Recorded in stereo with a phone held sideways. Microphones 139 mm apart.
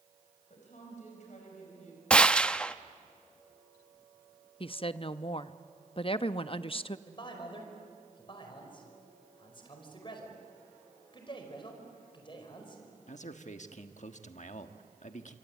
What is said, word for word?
But Tom did try to get you. He said no more, but everyone understood. Goodbye, Mother. Goodbye, Hans. Hans comes to Gretel. Good day, Gretel. Good day, Hans. As her face came close to my own, I became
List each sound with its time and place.
0.5 s a woman speaking: 60° left (ahead or behind), 5 m
2.1 s a gunshot: 5° left (ahead or behind), 0.5 m
4.6 s a woman speaking: 40° left (ahead or behind), 0.6 m
7.1 s a man speaking: 35° left (ahead or behind), 4.5 m
13.1 s a man speaking: 60° left (ahead or behind), 1.3 m